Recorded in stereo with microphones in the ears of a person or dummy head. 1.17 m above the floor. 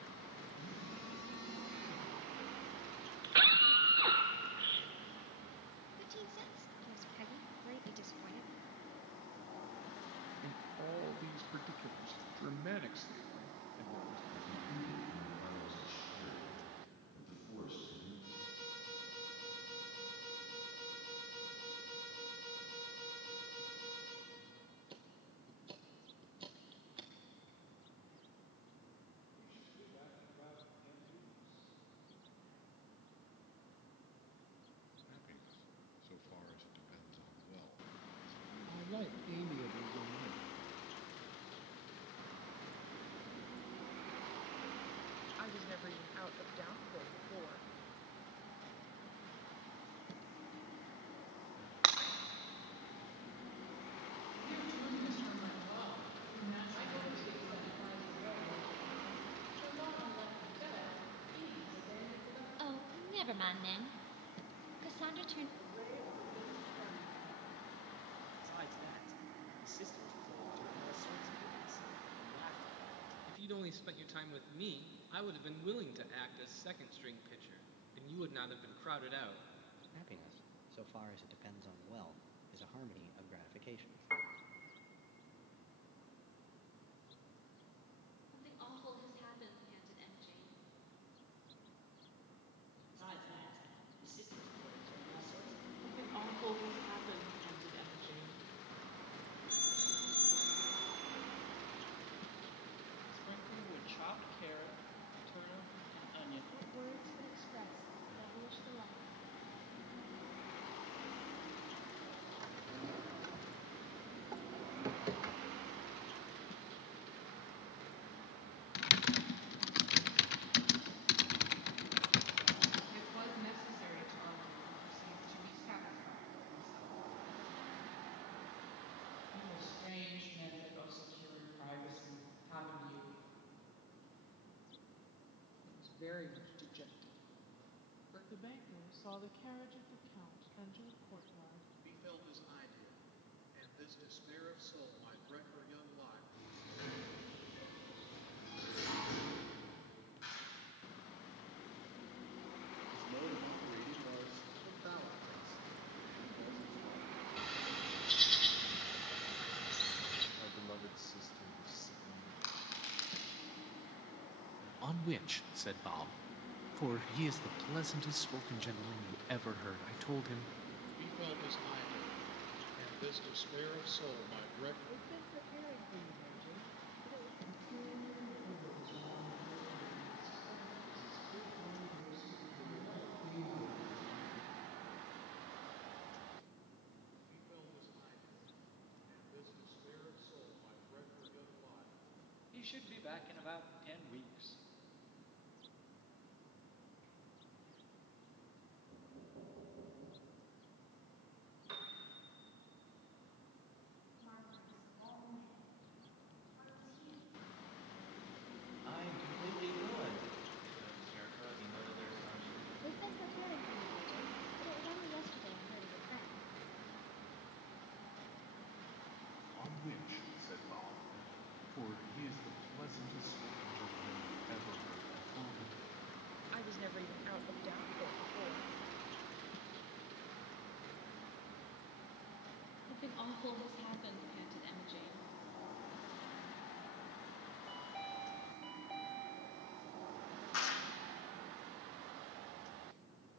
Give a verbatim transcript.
Fifteen cents, guessed Peggy, slightly disappointed. In all these particulars, dramatic slavery, and what was violence and sharing of the forced community. So far as it depends on wealth. I like amiable young men. I was never even out of Downville before. You're doing this from my job. And that's I go to cities that flies the railroad. So long I left the jet, he's abandoned for the... Oh, never mind then. Cassandra turned... Array of forbidden fun going on. Besides that, the sisters plagued her in all sorts of ways. You laughed at that. If you'd only spent your time with me, I would have been willing to act as second-string pitcher, and you would not have been crowded out. Happiness, so far as it depends on wealth, is a harmony of gratifications. Something awful has happened, panted M J. Besides that, the sisters plagued her in all sorts of... Something awful has happened, panted Emma Jane. Sprinkle with chopped carrot, turnip, and onion. What words could express its devilish delight? It was necessary to argue who perceived to be satisfied with himself. You have a strange method of securing privacy, haven't you? He was very much dejected. But the banker saw the carriage of the Count enter the courtyard. He felt as I did, and this despair of soul might wreck her young life. His mode of operating was the ballot test, and it was as follows. My beloved sister was sickening. On which, said Bob, for he is the pleasantest spoken gentleman you ever heard, I told him, he felt as I did, and this despair of soul might wreck... We've been preparing for you, Benji. You know... The twinkling twinkles round the world as fast as his big long horse could carry. Not eagerly. He felt as I did, and this despair of soul might wreck her young life. He should be back in about ten weeks. I'm completely ruined. Get noted the Scarecrows, you noted their astonishment. We've been preparing for you, J J, but it was only yesterday I heard of your friend. On which, said Bob, for he is the pleasantest spoken gentleman you ever heard, I told him. I was never even out of Downville before. Something awful has happened, panted Emma Jane.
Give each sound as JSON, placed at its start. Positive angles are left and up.
{"t": 0.6, "sound": "a phone buzzing", "side_deg": 85, "distance_m": 6.5}
{"t": 3.2, "sound": "a scream", "side_deg": -20, "distance_m": 0.9}
{"t": 6.0, "sound": "a woman speaking", "side_deg": -65, "distance_m": 1.3}
{"t": 10.4, "sound": "a man speaking", "side_deg": -65, "distance_m": 0.7}
{"t": 14.3, "sound": "a man speaking", "side_deg": 55, "distance_m": 6.0}
{"t": 18.2, "sound": "an alarm", "side_deg": 25, "distance_m": 9.5}
{"t": 24.9, "sound": "ticking", "side_deg": -25, "distance_m": 1.0}
{"t": 29.4, "sound": "a man speaking", "side_deg": 40, "distance_m": 3.0}
{"t": 35.1, "sound": "a man speaking", "side_deg": 45, "distance_m": 1.3}
{"t": 38.7, "sound": "a man speaking", "side_deg": -40, "distance_m": 0.9}
{"t": 45.4, "sound": "a woman speaking", "side_deg": -10, "distance_m": 0.8}
{"t": 51.8, "sound": "breaking glass", "side_deg": -60, "distance_m": 1.6}
{"t": 54.3, "sound": "a woman speaking", "side_deg": 70, "distance_m": 5.0}
{"t": 56.7, "sound": "a woman speaking", "side_deg": -30, "distance_m": 4.5}
{"t": 62.6, "sound": "a woman speaking", "side_deg": -35, "distance_m": 1.1}
{"t": 65.6, "sound": "a woman speaking", "side_deg": -20, "distance_m": 3.0}
{"t": 68.4, "sound": "a man speaking", "side_deg": -50, "distance_m": 1.6}
{"t": 73.3, "sound": "a man speaking", "side_deg": -55, "distance_m": 1.3}
{"t": 79.9, "sound": "a man speaking", "side_deg": -25, "distance_m": 0.8}
{"t": 84.1, "sound": "a piano", "side_deg": 5, "distance_m": 1.2}
{"t": 88.3, "sound": "a woman speaking", "side_deg": 50, "distance_m": 3.5}
{"t": 93.0, "sound": "a man speaking", "side_deg": -30, "distance_m": 8.5}
{"t": 95.8, "sound": "a woman speaking", "side_deg": -20, "distance_m": 3.0}
{"t": 99.5, "sound": "a bicycle bell", "side_deg": 10, "distance_m": 7.0}
{"t": 103.1, "sound": "a woman speaking", "side_deg": 35, "distance_m": 1.5}
{"t": 106.5, "sound": "a woman speaking", "side_deg": -20, "distance_m": 1.7}
{"t": 112.4, "sound": "a drawer", "side_deg": -15, "distance_m": 0.6}
{"t": 118.8, "sound": "typing on a keyboard", "side_deg": 50, "distance_m": 0.5}
{"t": 122.9, "sound": "a woman speaking", "side_deg": -55, "distance_m": 5.5}
{"t": 129.3, "sound": "a woman speaking", "side_deg": 30, "distance_m": 5.5}
{"t": 135.7, "sound": "a woman speaking", "side_deg": 20, "distance_m": 1.6}
{"t": 138.3, "sound": "a woman speaking", "side_deg": 25, "distance_m": 1.0}
{"t": 141.8, "sound": "a man speaking", "side_deg": -75, "distance_m": 2.5}
{"t": 146.3, "sound": "a sliding door", "side_deg": 85, "distance_m": 8.0}
{"t": 150.2, "sound": "a clap", "side_deg": 65, "distance_m": 5.0}
{"t": 152.9, "sound": "a man speaking", "side_deg": -60, "distance_m": 2.5}
{"t": 157.4, "sound": "a bird", "side_deg": 0, "distance_m": 1.5}
{"t": 160.4, "sound": "a man speaking", "side_deg": 25, "distance_m": 1.1}
{"t": 162.4, "sound": "crushing", "side_deg": 70, "distance_m": 3.5}
{"t": 164.8, "sound": "a man speaking", "side_deg": 0, "distance_m": 0.5}
{"t": 171.0, "sound": "a man speaking", "side_deg": -35, "distance_m": 1.5}
{"t": 174.9, "sound": "a woman speaking", "side_deg": -35, "distance_m": 0.9}
{"t": 177.5, "sound": "a woman speaking", "side_deg": -30, "distance_m": 8.5}
{"t": 182.6, "sound": "a man speaking", "side_deg": 80, "distance_m": 8.0}
{"t": 187.3, "sound": "a man speaking", "side_deg": -20, "distance_m": 3.0}
{"t": 192.5, "sound": "a man speaking", "side_deg": 0, "distance_m": 2.0}
{"t": 198.9, "sound": "knocking", "side_deg": -65, "distance_m": 4.5}
{"t": 201.7, "sound": "a piano", "side_deg": -20, "distance_m": 3.0}
{"t": 204.2, "sound": "a woman speaking", "side_deg": 80, "distance_m": 8.0}
{"t": 208.8, "sound": "a man speaking", "side_deg": -5, "distance_m": 6.0}
{"t": 212.8, "sound": "a woman speaking", "side_deg": 20, "distance_m": 1.6}
{"t": 219.6, "sound": "a man speaking", "side_deg": 15, "distance_m": 1.6}
{"t": 226.5, "sound": "a woman speaking", "side_deg": -40, "distance_m": 0.8}
{"t": 232.9, "sound": "a woman speaking", "side_deg": 35, "distance_m": 1.6}
{"t": 237.7, "sound": "a chime", "side_deg": 0, "distance_m": 4.0}
{"t": 240.5, "sound": "a clap", "side_deg": 75, "distance_m": 1.1}